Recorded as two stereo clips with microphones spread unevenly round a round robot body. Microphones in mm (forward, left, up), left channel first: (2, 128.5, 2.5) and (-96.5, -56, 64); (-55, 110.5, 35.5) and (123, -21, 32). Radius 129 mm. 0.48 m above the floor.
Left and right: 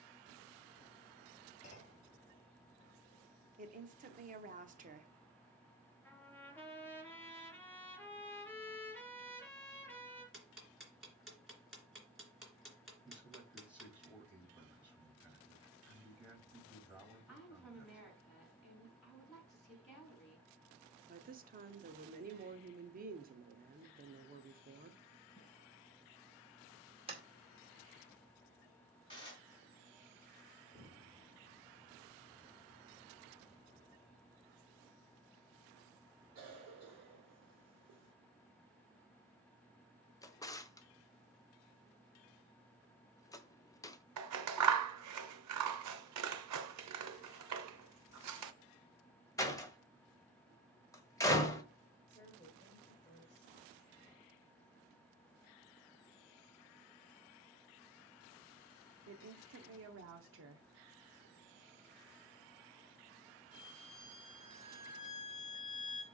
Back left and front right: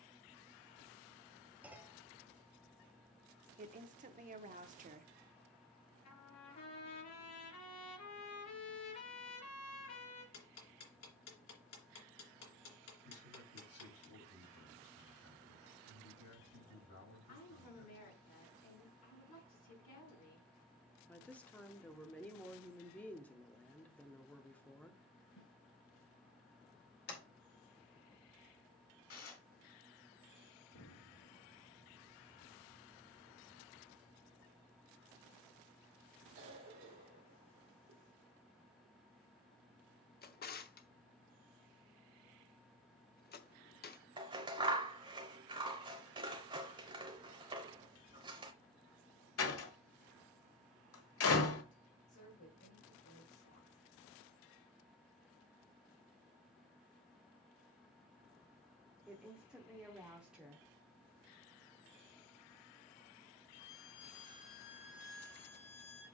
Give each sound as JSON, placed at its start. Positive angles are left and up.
{"t": 1.6, "sound": "a clunk", "azimuth_deg": 45, "distance_m": 1.3}
{"t": 3.6, "sound": "a woman speaking", "azimuth_deg": -60, "distance_m": 0.8}
{"t": 6.0, "sound": "a trumpet", "azimuth_deg": 145, "distance_m": 3.5}
{"t": 10.3, "sound": "ticking", "azimuth_deg": 155, "distance_m": 3.0}
{"t": 13.1, "sound": "a man speaking", "azimuth_deg": 155, "distance_m": 4.0}
{"t": 17.3, "sound": "a woman speaking", "azimuth_deg": 150, "distance_m": 5.0}
{"t": 21.1, "sound": "a woman speaking", "azimuth_deg": -140, "distance_m": 0.8}
{"t": 25.4, "sound": "a snare drum", "azimuth_deg": 120, "distance_m": 4.5}
{"t": 27.1, "sound": "a sliding door", "azimuth_deg": 170, "distance_m": 2.0}
{"t": 29.1, "sound": "dishes clattering", "azimuth_deg": 125, "distance_m": 3.0}
{"t": 30.7, "sound": "an explosion", "azimuth_deg": 150, "distance_m": 3.5}
{"t": 36.4, "sound": "a cough", "azimuth_deg": -80, "distance_m": 2.5}
{"t": 40.2, "sound": "a drawer", "azimuth_deg": 115, "distance_m": 0.7}
{"t": 44.2, "sound": "scissors", "azimuth_deg": -110, "distance_m": 0.7}
{"t": 49.4, "sound": "a door slam", "azimuth_deg": 130, "distance_m": 1.4}
{"t": 52.1, "sound": "a woman speaking", "azimuth_deg": 120, "distance_m": 2.5}
{"t": 59.1, "sound": "a woman speaking", "azimuth_deg": -120, "distance_m": 0.9}
{"t": 63.5, "sound": "a violin", "azimuth_deg": 125, "distance_m": 5.0}